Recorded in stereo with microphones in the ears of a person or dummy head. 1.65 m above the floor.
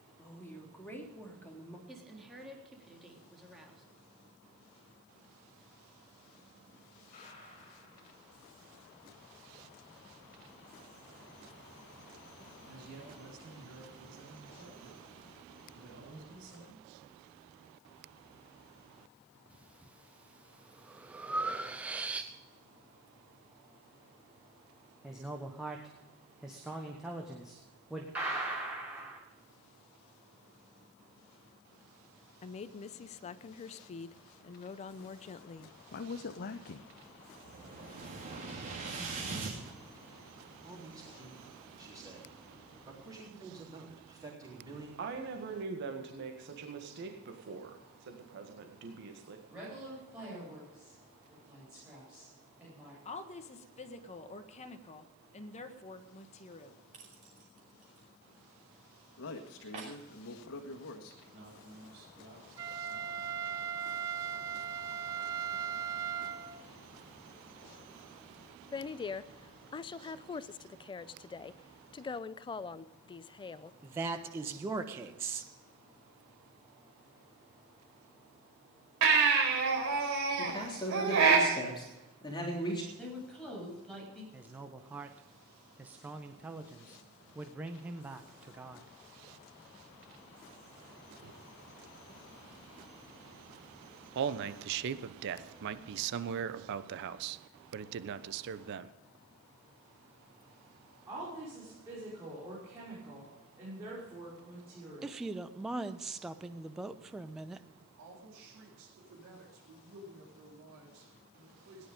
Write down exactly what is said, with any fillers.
Oh, your great work on the... His inherited cupidity was aroused. Has he ever listened to your His noble heart, his strong intelligence would... I made Missy slacken her speed and rode on more gently. Why was it lacking? All these people, she said, are pushing things about, affecting millions. I never knew them to make such a mistake before, said the president dubiously. Regular fireworks, replied Scraps. All this is physical or chemical, and therefore material. Right, stranger, and we'll put up your horse. Granny dear, I shall have horses to the carriage today, to go and call on these Hale. That is your case. He passed over the doorsteps. Then having reached, they were clothed like the... His noble heart, his strong intelligence, would bring him back to God. All night the shape of death might be somewhere about the house, but it did not disturb them. All this is physical or chemical, and therefore material. If you don't mind stopping the boat for a minute.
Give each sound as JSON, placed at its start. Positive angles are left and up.
{"t": 0.2, "sound": "a woman speaking", "side_deg": 10, "distance_m": 3.0}
{"t": 1.9, "sound": "a woman speaking", "side_deg": 0, "distance_m": 3.5}
{"t": 7.1, "sound": "a gunshot", "side_deg": 40, "distance_m": 8.0}
{"t": 12.7, "sound": "a man speaking", "side_deg": -80, "distance_m": 7.0}
{"t": 19.5, "sound": "breathing", "side_deg": -10, "distance_m": 0.7}
{"t": 25.0, "sound": "a man speaking", "side_deg": -5, "distance_m": 1.4}
{"t": 28.1, "sound": "a gunshot", "side_deg": -10, "distance_m": 2.5}
{"t": 32.4, "sound": "a woman speaking", "side_deg": 40, "distance_m": 0.7}
{"t": 35.9, "sound": "a man speaking", "side_deg": 40, "distance_m": 0.6}
{"t": 37.4, "sound": "an explosion", "side_deg": -40, "distance_m": 3.0}
{"t": 40.6, "sound": "a man speaking", "side_deg": -25, "distance_m": 3.5}
{"t": 45.0, "sound": "a woman speaking", "side_deg": -55, "distance_m": 1.9}
{"t": 49.5, "sound": "a woman speaking", "side_deg": -10, "distance_m": 8.0}
{"t": 53.0, "sound": "a woman speaking", "side_deg": 40, "distance_m": 1.6}
{"t": 56.9, "sound": "keys jangling", "side_deg": -40, "distance_m": 3.0}
{"t": 59.2, "sound": "a man speaking", "side_deg": 55, "distance_m": 1.7}
{"t": 61.2, "sound": "a man speaking", "side_deg": -55, "distance_m": 7.0}
{"t": 62.6, "sound": "a flute", "side_deg": -20, "distance_m": 0.7}
{"t": 68.7, "sound": "a woman speaking", "side_deg": 25, "distance_m": 0.5}
{"t": 73.8, "sound": "a man speaking", "side_deg": -15, "distance_m": 1.2}
{"t": 79.0, "sound": "a baby crying", "side_deg": -80, "distance_m": 4.5}
{"t": 80.4, "sound": "a man speaking", "side_deg": 25, "distance_m": 3.5}
{"t": 83.0, "sound": "a woman speaking", "side_deg": 5, "distance_m": 8.5}
{"t": 84.3, "sound": "a man speaking", "side_deg": -10, "distance_m": 0.8}
{"t": 91.2, "sound": "a microwave", "side_deg": -60, "distance_m": 5.0}
{"t": 94.2, "sound": "a man speaking", "side_deg": -70, "distance_m": 1.1}
{"t": 101.1, "sound": "a woman speaking", "side_deg": -15, "distance_m": 5.5}
{"t": 105.0, "sound": "a woman speaking", "side_deg": 0, "distance_m": 0.9}
{"t": 107.8, "sound": "a woman speaking", "side_deg": -85, "distance_m": 3.5}